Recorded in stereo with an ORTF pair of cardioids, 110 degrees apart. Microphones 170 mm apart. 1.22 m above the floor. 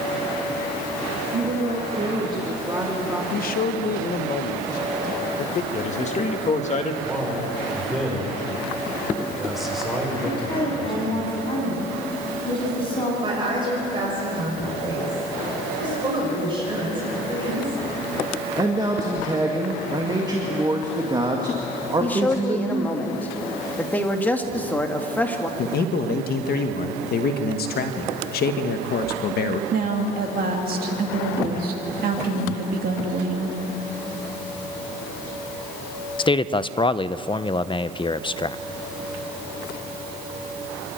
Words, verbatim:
He showed me in a moment. I think that is extremely coincided. Oh, again. That's the sign of the song by Isaac Bassett. And mountain tagging, my nature's lords, the gods, are He showed me in a moment that they were just the sort of freshwater. In April of eighteen thirty-one, they recommenced traveling, shaping their course for Beirut. Now, at last, at the close, afternoon had begun to wane. Stated thus broadly, the formula may appear abstract.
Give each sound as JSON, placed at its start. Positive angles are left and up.
{"t": 1.3, "sound": "a woman speaking", "azimuth_deg": -55, "distance_m": 1.9}
{"t": 3.3, "sound": "a man speaking", "azimuth_deg": 60, "distance_m": 1.1}
{"t": 5.7, "sound": "a man speaking", "azimuth_deg": 45, "distance_m": 2.0}
{"t": 7.0, "sound": "a man speaking", "azimuth_deg": 0, "distance_m": 5.5}
{"t": 10.2, "sound": "a woman speaking", "azimuth_deg": 30, "distance_m": 7.0}
{"t": 13.2, "sound": "a woman speaking", "azimuth_deg": -30, "distance_m": 6.0}
{"t": 18.6, "sound": "a man speaking", "azimuth_deg": -25, "distance_m": 2.0}
{"t": 22.0, "sound": "a man speaking", "azimuth_deg": 10, "distance_m": 2.0}
{"t": 25.6, "sound": "a man speaking", "azimuth_deg": 65, "distance_m": 1.3}
{"t": 29.7, "sound": "a woman speaking", "azimuth_deg": -65, "distance_m": 2.5}
{"t": 36.2, "sound": "a man speaking", "azimuth_deg": 30, "distance_m": 0.6}